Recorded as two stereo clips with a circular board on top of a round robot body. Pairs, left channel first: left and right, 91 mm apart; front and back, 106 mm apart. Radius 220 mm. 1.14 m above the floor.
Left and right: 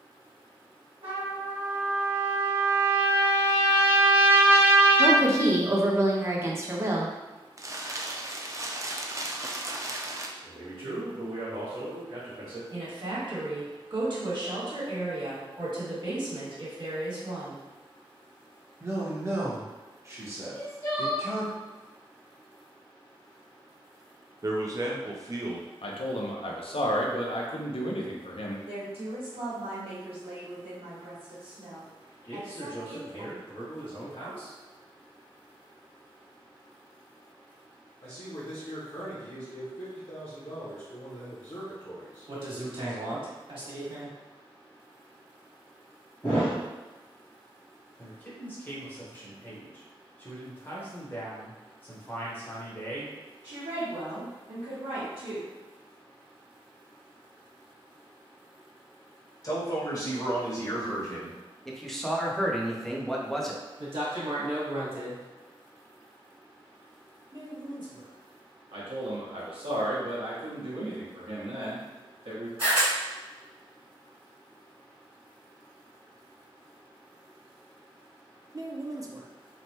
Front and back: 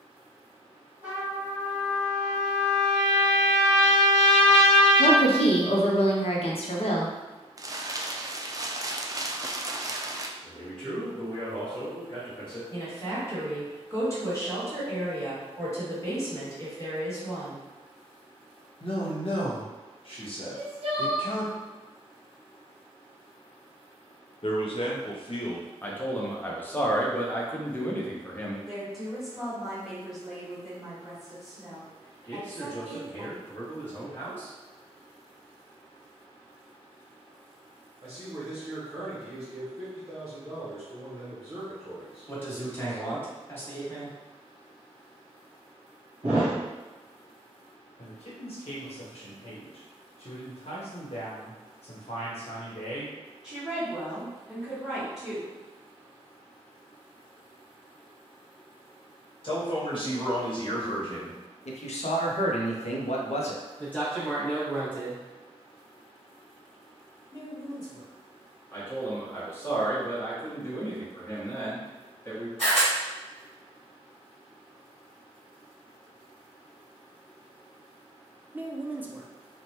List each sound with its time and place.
1.0 s a trumpet: 115° right, 1.6 m
5.0 s a woman speaking: 30° right, 0.6 m
7.6 s crumpling: 135° right, 0.5 m
10.4 s a man speaking: 65° right, 1.3 m
12.7 s a woman speaking: 60° right, 1.7 m
18.8 s a man speaking: 30° right, 1.1 m
20.5 s crying: 150° left, 0.5 m
24.4 s a man speaking: 35° right, 0.5 m
25.8 s a man speaking: 75° left, 0.5 m
28.7 s a woman speaking: 90° right, 1.2 m
32.2 s a man speaking: 70° left, 1.4 m
38.0 s a man speaking: 115° left, 0.7 m
42.3 s a man speaking: 70° right, 1.5 m
46.2 s a thud: 160° left, 0.8 m
48.0 s a man speaking: 20° left, 1.0 m
53.4 s a woman speaking: 95° right, 0.7 m
59.4 s a man speaking: 40° left, 1.2 m
61.6 s a man speaking: 5° left, 0.5 m
63.8 s a man speaking: 75° right, 1.4 m
67.3 s a woman speaking: 60° right, 1.7 m
68.7 s a man speaking: 70° right, 1.0 m
72.6 s a camera shutter: 70° right, 1.5 m
78.5 s a woman speaking: 115° right, 0.6 m